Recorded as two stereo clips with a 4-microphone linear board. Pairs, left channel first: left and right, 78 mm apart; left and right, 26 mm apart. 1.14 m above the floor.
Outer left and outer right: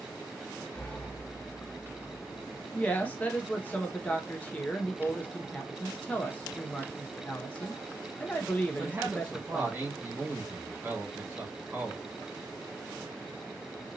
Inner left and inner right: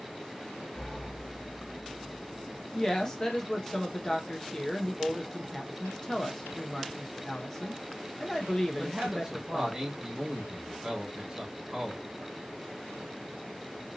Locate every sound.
0.8 s a sliding door: 20° left (ahead or behind), 0.8 m
2.7 s a woman speaking: 20° left (ahead or behind), 0.5 m
8.8 s a man speaking: 15° right (ahead or behind), 1.1 m